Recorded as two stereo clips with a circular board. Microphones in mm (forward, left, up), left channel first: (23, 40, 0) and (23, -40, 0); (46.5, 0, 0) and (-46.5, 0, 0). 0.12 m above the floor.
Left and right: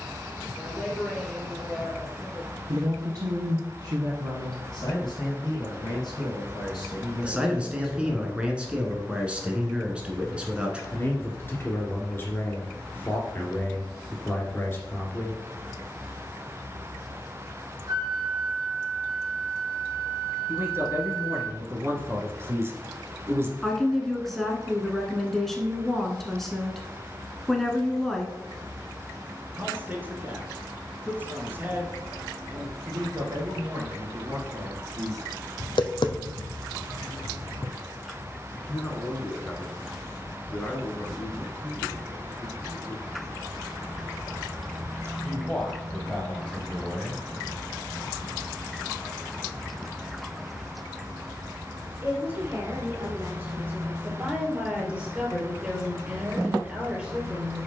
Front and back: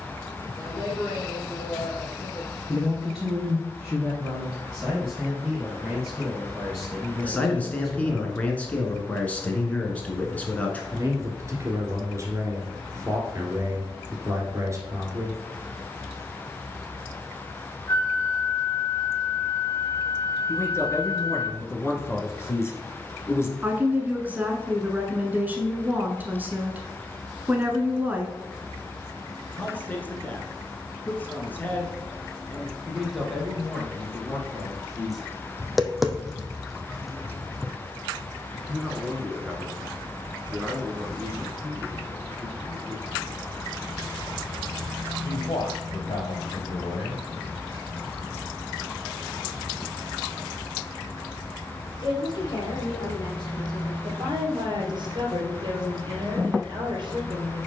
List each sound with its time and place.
0.6 s a woman speaking: straight ahead, 3 m
2.7 s a woman speaking: 95° right, 1.8 m
4.7 s a man speaking: 110° left, 2.5 m
7.2 s a man speaking: 40° right, 1.3 m
10.9 s a man speaking: 140° left, 2.0 m
17.9 s a flute: 60° right, 3 m
20.5 s a man speaking: 45° right, 1.4 m
23.6 s a woman speaking: 170° left, 1.0 m
29.6 s a man speaking: 50° right, 1.2 m
32.9 s a man speaking: 90° right, 2 m
35.6 s tapping: 90° left, 0.8 m
38.5 s a man speaking: 115° left, 1.5 m
45.2 s a man speaking: 15° left, 3.5 m
52.0 s a woman speaking: 30° right, 2.5 m
54.0 s a woman speaking: 165° right, 2.5 m